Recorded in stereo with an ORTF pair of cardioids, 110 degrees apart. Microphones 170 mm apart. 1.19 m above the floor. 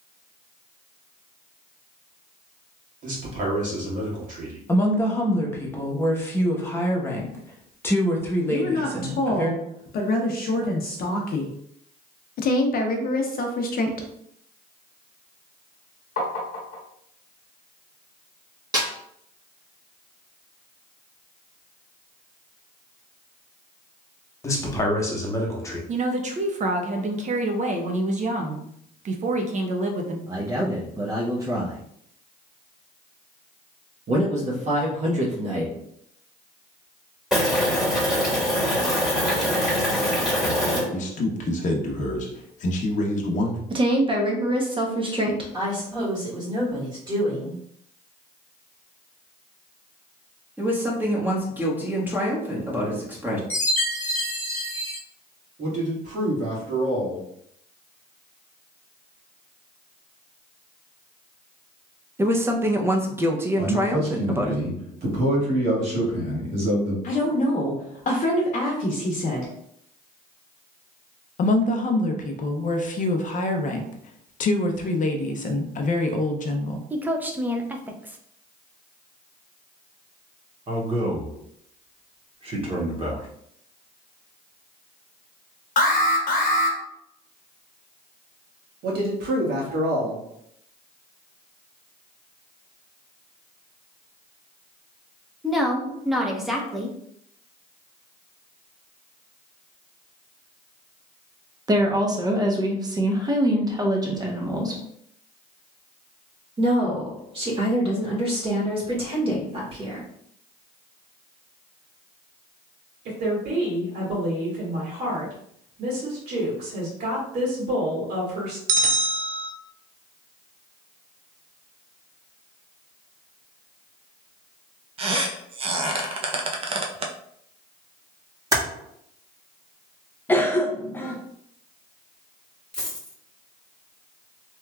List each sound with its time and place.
3.0 s a man speaking: 55° right, 1.9 m
4.7 s a woman speaking: 15° left, 1.0 m
8.5 s a woman speaking: 60° left, 0.7 m
12.4 s a woman speaking: 60° left, 0.7 m
16.2 s tapping: 60° left, 0.9 m
18.7 s a snare drum: 25° right, 1.1 m
24.4 s a man speaking: 20° left, 1.0 m
25.9 s a woman speaking: 45° right, 0.7 m
30.3 s a man speaking: 20° right, 0.7 m
34.1 s a man speaking: 45° right, 1.2 m
37.3 s boiling: 5° right, 1.9 m
40.9 s a man speaking: 45° left, 0.8 m
43.7 s a woman speaking: 30° right, 0.9 m
45.5 s a woman speaking: 25° right, 2.0 m
50.6 s a woman speaking: 10° right, 1.2 m
53.5 s a chime: 15° left, 1.2 m
55.6 s a man speaking: 45° right, 1.9 m
62.2 s a woman speaking: 15° right, 0.6 m
63.6 s a man speaking: 70° right, 1.9 m
67.0 s a woman speaking: 45° left, 0.9 m
71.4 s a woman speaking: 50° left, 0.6 m
76.9 s a woman speaking: 10° right, 0.6 m
80.7 s a man speaking: 35° right, 1.4 m
85.8 s an alarm: 55° left, 0.9 m
88.8 s a man speaking: 70° right, 1.4 m
95.4 s a woman speaking: straight ahead, 0.9 m
101.7 s a woman speaking: 25° right, 0.9 m
106.6 s a woman speaking: 35° right, 1.6 m
113.0 s a woman speaking: 70° right, 1.7 m
118.7 s a bell: 55° right, 0.6 m
125.0 s a squeak: 35° right, 0.6 m
128.5 s typing on a keyboard: 20° right, 1.6 m
130.3 s a cough: 10° left, 0.5 m
132.7 s a dropped coin: 5° left, 1.6 m